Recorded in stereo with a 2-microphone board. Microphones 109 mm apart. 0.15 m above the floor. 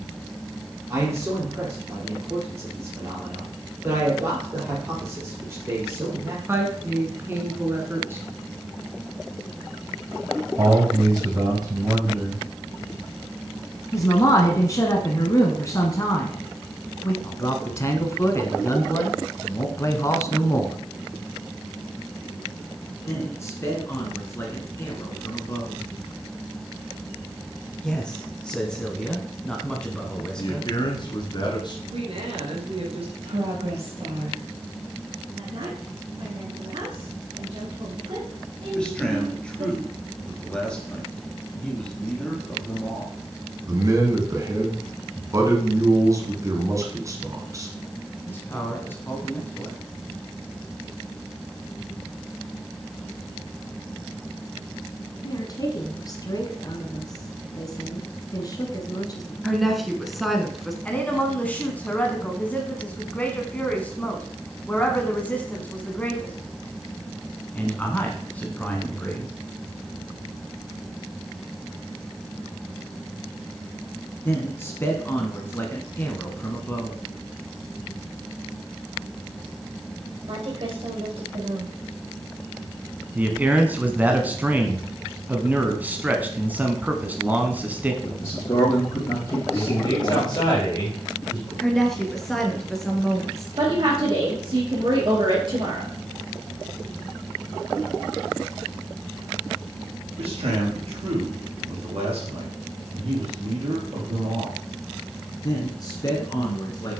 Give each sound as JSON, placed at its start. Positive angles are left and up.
{"t": 0.9, "sound": "a man speaking", "side_deg": -25, "distance_m": 4.0}
{"t": 6.5, "sound": "a woman speaking", "side_deg": -20, "distance_m": 1.7}
{"t": 10.6, "sound": "a man speaking", "side_deg": -35, "distance_m": 5.0}
{"t": 13.9, "sound": "a woman speaking", "side_deg": 30, "distance_m": 1.2}
{"t": 17.2, "sound": "a man speaking", "side_deg": 25, "distance_m": 1.2}
{"t": 23.1, "sound": "a man speaking", "side_deg": 25, "distance_m": 2.0}
{"t": 27.8, "sound": "a man speaking", "side_deg": 5, "distance_m": 1.2}
{"t": 30.4, "sound": "a man speaking", "side_deg": 40, "distance_m": 1.9}
{"t": 31.9, "sound": "a woman speaking", "side_deg": -60, "distance_m": 2.5}
{"t": 33.2, "sound": "a woman speaking", "side_deg": -65, "distance_m": 4.0}
{"t": 35.4, "sound": "a woman speaking", "side_deg": -50, "distance_m": 1.9}
{"t": 38.8, "sound": "a man speaking", "side_deg": 10, "distance_m": 2.5}
{"t": 43.7, "sound": "a man speaking", "side_deg": -30, "distance_m": 1.6}
{"t": 48.3, "sound": "a man speaking", "side_deg": 20, "distance_m": 1.6}
{"t": 55.2, "sound": "a woman speaking", "side_deg": 35, "distance_m": 1.5}
{"t": 59.4, "sound": "a woman speaking", "side_deg": 0, "distance_m": 1.4}
{"t": 60.9, "sound": "a woman speaking", "side_deg": 15, "distance_m": 1.3}
{"t": 67.5, "sound": "a man speaking", "side_deg": 15, "distance_m": 1.7}
{"t": 74.2, "sound": "a man speaking", "side_deg": 20, "distance_m": 1.1}
{"t": 80.3, "sound": "a woman speaking", "side_deg": -60, "distance_m": 4.0}
{"t": 83.2, "sound": "a man speaking", "side_deg": -15, "distance_m": 1.1}
{"t": 88.0, "sound": "a man speaking", "side_deg": 30, "distance_m": 3.5}
{"t": 89.5, "sound": "a man speaking", "side_deg": 40, "distance_m": 4.0}
{"t": 91.6, "sound": "a woman speaking", "side_deg": 5, "distance_m": 2.0}
{"t": 93.6, "sound": "a woman speaking", "side_deg": -45, "distance_m": 3.5}
{"t": 100.2, "sound": "a man speaking", "side_deg": -65, "distance_m": 3.5}
{"t": 105.4, "sound": "a man speaking", "side_deg": 35, "distance_m": 1.3}